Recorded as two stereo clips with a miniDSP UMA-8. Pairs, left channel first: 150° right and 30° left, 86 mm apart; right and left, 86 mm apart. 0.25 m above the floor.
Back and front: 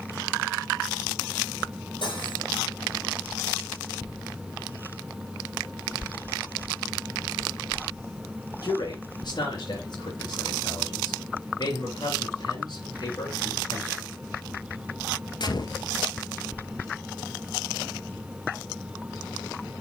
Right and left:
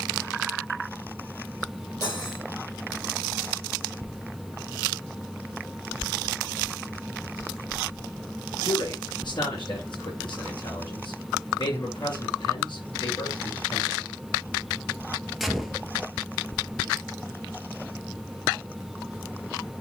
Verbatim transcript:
Curate, astonished at his quickness and intelligence, made him a present of pens, paper, and pencil.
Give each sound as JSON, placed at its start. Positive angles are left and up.
{"t": 2.0, "sound": "cutlery clinking", "azimuth_deg": -130, "distance_m": 6.5}
{"t": 8.6, "sound": "a man speaking", "azimuth_deg": -115, "distance_m": 5.0}
{"t": 15.4, "sound": "a gunshot", "azimuth_deg": 175, "distance_m": 0.9}